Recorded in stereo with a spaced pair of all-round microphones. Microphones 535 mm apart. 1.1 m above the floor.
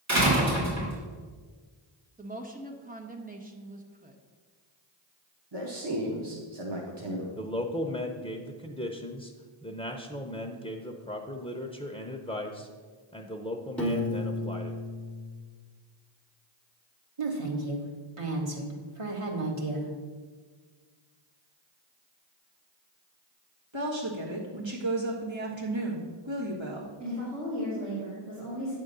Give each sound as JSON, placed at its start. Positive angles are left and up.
{"t": 0.1, "sound": "a door slam", "side_deg": -30, "distance_m": 3.5}
{"t": 2.2, "sound": "a woman speaking", "side_deg": -15, "distance_m": 1.1}
{"t": 5.5, "sound": "a man speaking", "side_deg": -50, "distance_m": 1.0}
{"t": 7.4, "sound": "a man speaking", "side_deg": 10, "distance_m": 0.6}
{"t": 13.8, "sound": "a piano", "side_deg": 0, "distance_m": 1.2}
{"t": 17.2, "sound": "a woman speaking", "side_deg": -75, "distance_m": 1.5}
{"t": 23.7, "sound": "a woman speaking", "side_deg": -55, "distance_m": 2.0}
{"t": 27.0, "sound": "a woman speaking", "side_deg": -30, "distance_m": 3.5}